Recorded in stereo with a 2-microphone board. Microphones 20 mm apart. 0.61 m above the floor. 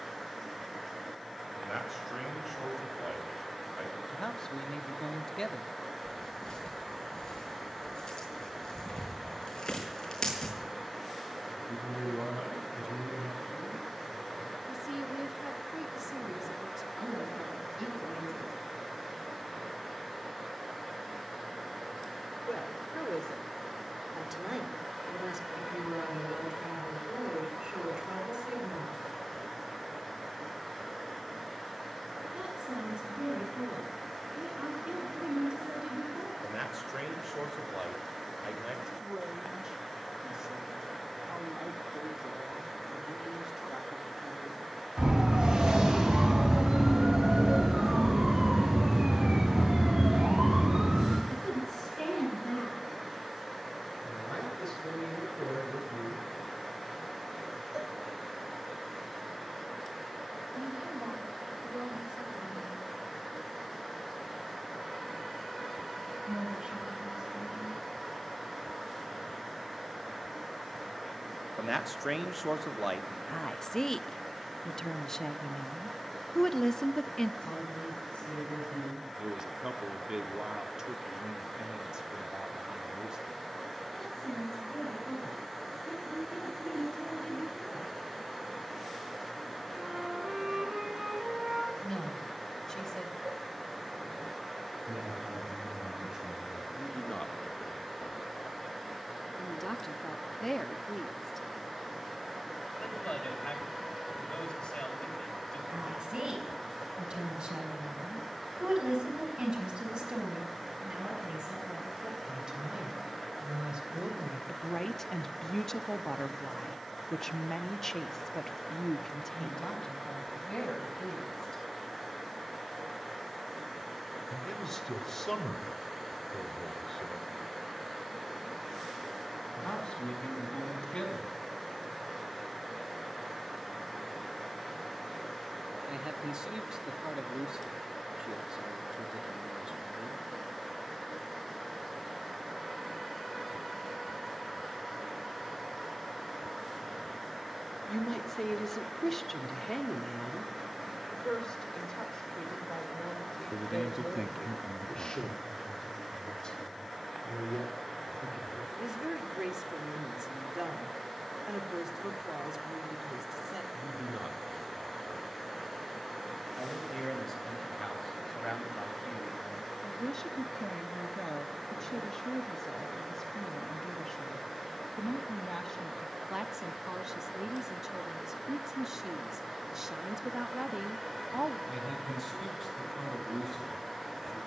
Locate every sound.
1.6 s a man speaking: 10° right (ahead or behind), 3.5 m
4.1 s a man speaking: 35° left (ahead or behind), 0.9 m
6.0 s tearing paper: 45° left (ahead or behind), 6 m
11.5 s a man speaking: 30° right (ahead or behind), 5.5 m
14.7 s a woman speaking: 15° right (ahead or behind), 1.3 m
17.0 s a woman speaking: 10° right (ahead or behind), 6.5 m
22.5 s a woman speaking: 40° left (ahead or behind), 1.7 m
24.1 s a woman speaking: 20° right (ahead or behind), 1.6 m
25.5 s a woman speaking: 65° right (ahead or behind), 5.5 m
32.3 s a woman speaking: 75° right (ahead or behind), 7.5 m
36.4 s a man speaking: 10° right (ahead or behind), 2.5 m
38.9 s a man speaking: 35° right (ahead or behind), 1.5 m
45.0 s a siren: 70° right (ahead or behind), 5.5 m; by 51.2 s 80° right, 9.5 m
51.3 s a woman speaking: 10° left (ahead or behind), 7 m
54.0 s a man speaking: 15° left (ahead or behind), 9 m
57.7 s a cowbell: 15° right (ahead or behind), 1.0 m
60.5 s a woman speaking: 65° right (ahead or behind), 2 m
66.3 s a woman speaking: 60° right (ahead or behind), 6 m
71.6 s a man speaking: 5° right (ahead or behind), 0.9 m
73.3 s a woman speaking: 30° left (ahead or behind), 0.6 m
77.4 s a man speaking: 70° left (ahead or behind), 6 m
79.2 s a man speaking: 45° right (ahead or behind), 1.2 m
83.9 s a woman speaking: 10° left (ahead or behind), 7.5 m
89.7 s a flute: 55° right (ahead or behind), 7.5 m
91.8 s a woman speaking: 20° left (ahead or behind), 3 m
93.2 s a cowbell: 65° right (ahead or behind), 8.5 m
94.9 s a man speaking: 60° right (ahead or behind), 10 m
96.7 s a man speaking: 55° left (ahead or behind), 1.1 m
99.4 s a woman speaking: 20° left (ahead or behind), 0.6 m
102.8 s a man speaking: 60° left (ahead or behind), 3.5 m
105.7 s a woman speaking: 80° right, 5 m
110.8 s a woman speaking: 70° right (ahead or behind), 8.5 m
112.3 s a woman speaking: 50° right (ahead or behind), 2.5 m
114.5 s a woman speaking: 25° left (ahead or behind), 0.6 m
119.3 s a woman speaking: 35° left (ahead or behind), 4.5 m
124.3 s a man speaking: 15° left (ahead or behind), 2.0 m
129.5 s a man speaking: 55° left (ahead or behind), 4.5 m
135.9 s a man speaking: 40° right (ahead or behind), 0.9 m
147.9 s a woman speaking: 15° left (ahead or behind), 1.2 m
151.1 s a woman speaking: 35° left (ahead or behind), 2.5 m
153.5 s a man speaking: 15° right (ahead or behind), 0.7 m
154.9 s a man speaking: 45° left (ahead or behind), 1.6 m
158.7 s a woman speaking: 25° right (ahead or behind), 1.3 m
163.7 s a man speaking: 30° right (ahead or behind), 2 m
166.6 s a man speaking: 15° left (ahead or behind), 4 m
169.8 s a woman speaking: 25° left (ahead or behind), 0.8 m
176.3 s a woman speaking: 20° right (ahead or behind), 0.6 m
181.7 s a man speaking: 5° right (ahead or behind), 4.5 m